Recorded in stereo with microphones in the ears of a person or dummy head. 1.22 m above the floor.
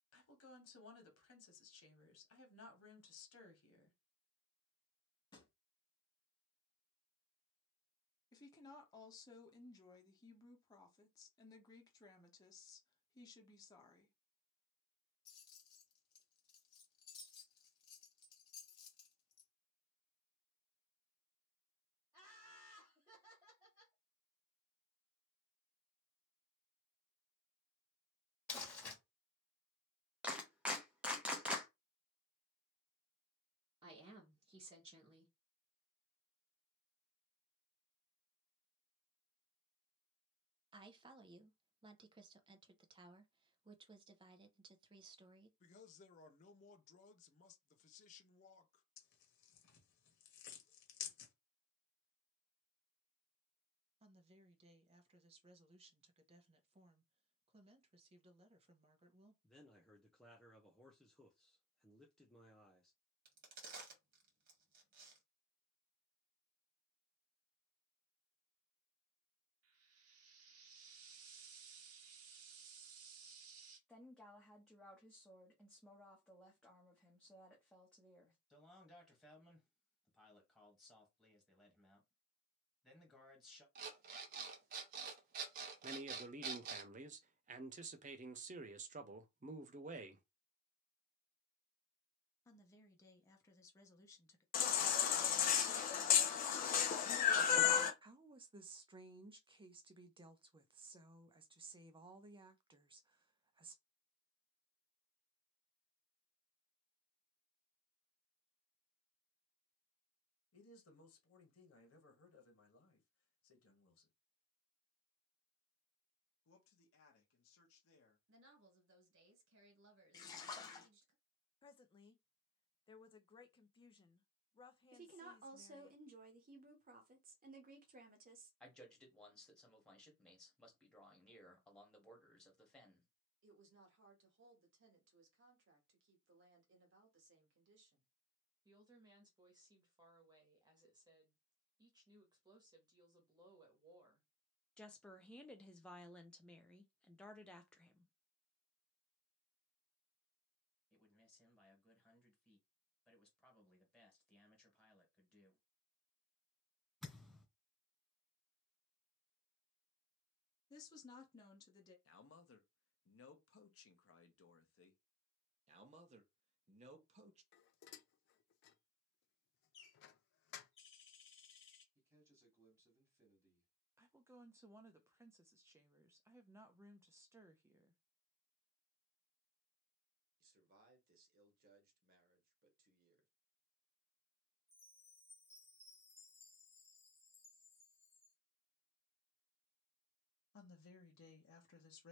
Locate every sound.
0.1 s a woman speaking: 80° left, 1.5 m
5.3 s a drawer: 25° left (ahead or behind), 0.9 m
8.3 s a woman speaking: 20° left (ahead or behind), 1.0 m
15.2 s keys jangling: 25° left (ahead or behind), 0.9 m
22.1 s laughter: 15° right (ahead or behind), 1.3 m
28.5 s crumpling: 10° left (ahead or behind), 1.4 m
30.2 s a clap: 5° right (ahead or behind), 0.7 m
33.8 s a woman speaking: 20° right (ahead or behind), 1.3 m
40.7 s a woman speaking: 25° right (ahead or behind), 0.7 m
45.6 s a man speaking: 40° left (ahead or behind), 0.7 m
49.0 s tearing paper: 70° left (ahead or behind), 1.3 m
54.0 s a woman speaking: 35° right (ahead or behind), 0.9 m
59.4 s a man speaking: centre (ahead or behind), 0.7 m
63.2 s a crack: 50° right (ahead or behind), 1.5 m
69.6 s frying: 70° right (ahead or behind), 1.0 m
73.9 s a woman speaking: 5° left (ahead or behind), 0.9 m
78.5 s a man speaking: centre (ahead or behind), 1.8 m
83.8 s an alarm clock: 50° right (ahead or behind), 0.9 m
85.8 s a man speaking: 35° right (ahead or behind), 0.5 m
92.5 s a woman speaking: 20° left (ahead or behind), 0.8 m
94.5 s a baby crying: 45° left (ahead or behind), 0.7 m
98.0 s a woman speaking: 25° right (ahead or behind), 0.6 m
110.5 s a man speaking: 75° left (ahead or behind), 1.6 m
116.5 s a man speaking: 85° left, 0.9 m
118.3 s a woman speaking: 70° right (ahead or behind), 1.8 m
120.1 s a splash: 20° left (ahead or behind), 0.5 m
121.6 s a woman speaking: 25° left (ahead or behind), 0.5 m
124.9 s a woman speaking: 40° right (ahead or behind), 0.9 m
128.6 s a man speaking: 5° left (ahead or behind), 1.6 m
133.4 s a woman speaking: 70° right (ahead or behind), 1.4 m
138.7 s a woman speaking: 20° right (ahead or behind), 1.1 m
144.8 s a woman speaking: 5° left (ahead or behind), 0.5 m
150.9 s a man speaking: 5° left (ahead or behind), 1.8 m
157.0 s a thud: centre (ahead or behind), 2 m
160.7 s a woman speaking: 20° left (ahead or behind), 0.9 m
162.1 s a man speaking: 65° left (ahead or behind), 0.8 m
165.7 s a man speaking: 35° right (ahead or behind), 1.0 m
167.5 s dishes clattering: 65° left (ahead or behind), 0.5 m
169.7 s a bird: 60° left (ahead or behind), 1.1 m
171.9 s a man speaking: 10° right (ahead or behind), 1.6 m
174.0 s a woman speaking: 15° right (ahead or behind), 0.6 m
180.4 s a man speaking: 50° right (ahead or behind), 1.4 m
184.7 s a chime: 10° left (ahead or behind), 0.5 m
190.5 s a woman speaking: 75° left (ahead or behind), 0.8 m